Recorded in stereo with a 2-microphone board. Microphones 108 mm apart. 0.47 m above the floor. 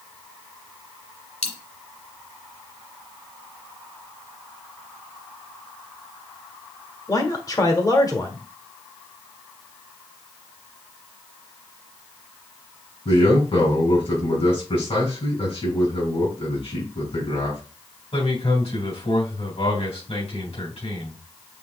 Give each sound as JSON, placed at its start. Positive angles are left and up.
{"t": 1.4, "sound": "a dropped coin", "side_deg": 80, "distance_m": 1.2}
{"t": 7.1, "sound": "a man speaking", "side_deg": 35, "distance_m": 1.0}
{"t": 13.1, "sound": "a man speaking", "side_deg": 65, "distance_m": 3.0}
{"t": 18.1, "sound": "a man speaking", "side_deg": 75, "distance_m": 3.0}